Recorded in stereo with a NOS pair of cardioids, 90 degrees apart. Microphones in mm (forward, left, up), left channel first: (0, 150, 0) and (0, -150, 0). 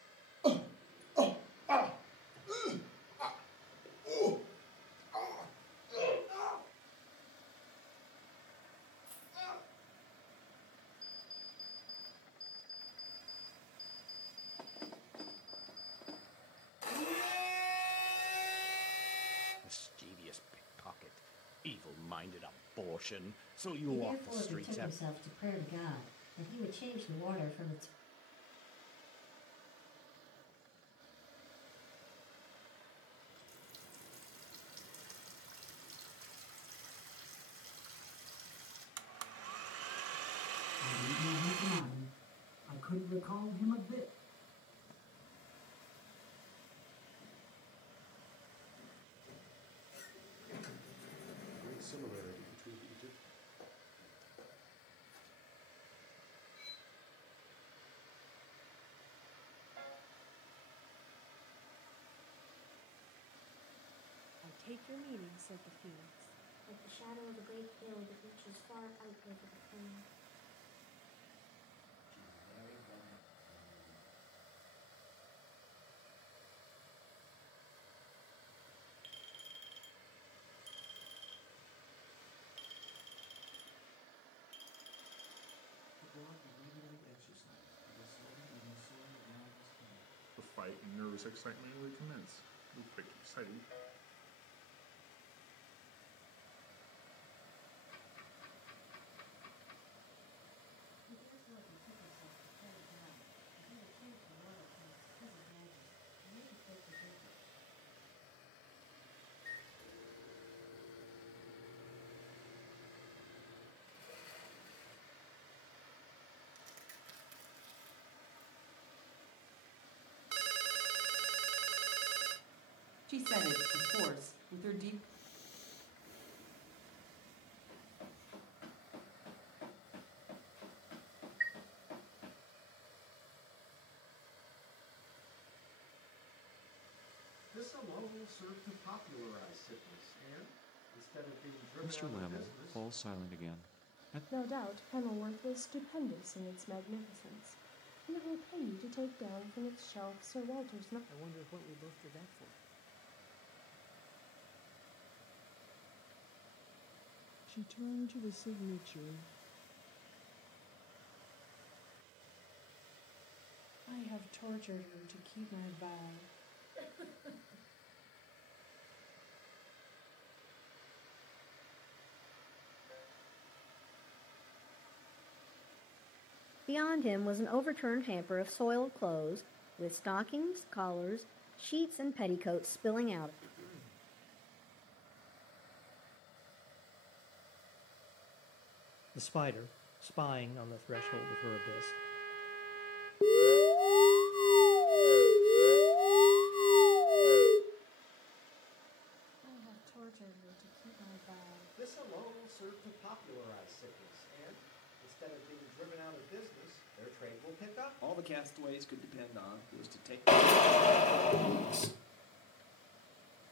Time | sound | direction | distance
0.4 | a shout | 20° right | 2.5 m
6.3 | a shout | 55° left | 7.5 m
9.1 | a dropped coin | 5° right | 3 m
11.0 | an alarm clock | 5° left | 1.3 m
16.8 | a blender | 25° left | 2.5 m
19.6 | a man speaking | 5° left | 0.7 m
23.9 | a woman speaking | 60° left | 6.5 m
33.3 | a running tap | 45° right | 2.5 m
39.0 | a blender | 50° right | 0.5 m
40.8 | a man speaking | 55° left | 7.5 m
44.7 | a sliding door | 35° left | 0.9 m
51.5 | a man speaking | 15° right | 3 m
53.2 | footsteps | 45° left | 3 m
56.5 | cutlery clinking | 25° left | 6.5 m
59.8 | a piano | 60° right | 2 m
64.4 | a woman speaking | 25° right | 0.7 m
66.7 | a woman speaking | 5° left | 3 m
72.1 | a man speaking | 25° left | 8 m
79.0 | a clink | 20° right | 2.5 m
86.0 | a man speaking | 30° left | 6 m
90.4 | a man speaking | 55° right | 1.2 m
93.7 | a piano | 40° left | 3 m
97.9 | ticking | 45° left | 7 m
101.1 | a woman speaking | 25° left | 6.5 m
106.8 | a microwave | 45° left | 4 m
113.8 | a sliding door | 55° left | 3.5 m
116.5 | a crack | 55° right | 4 m
120.3 | a ringtone | 55° right | 0.7 m
123.1 | a woman speaking | 65° right | 2 m
125.0 | breathing | 35° left | 4 m
127.7 | running footsteps | 35° left | 6 m
131.4 | a chime | 5° right | 1.0 m
137.5 | a man speaking | 50° left | 7 m
141.8 | a man speaking | 5° left | 0.7 m
144.3 | a woman speaking | 10° left | 1.6 m
151.1 | a man speaking | 10° left | 0.9 m
157.5 | a woman speaking | 25° left | 0.5 m
163.9 | a woman speaking | 25° left | 1.7 m
166.8 | a giggle | 15° right | 3 m
172.9 | a piano | 5° right | 5 m
176.7 | a woman speaking | 5° left | 0.5 m
183.4 | throat clearing | 40° right | 1.4 m
189.2 | a man speaking | 25° left | 0.5 m
190.9 | a trumpet | 30° right | 1.6 m
193.2 | an alarm | 15° left | 1.1 m
199.4 | a woman speaking | 10° right | 2.5 m
201.8 | a man speaking | 25° left | 5 m
208.0 | a man speaking | 55° left | 1.7 m
210.3 | a drill | 25° left | 1.7 m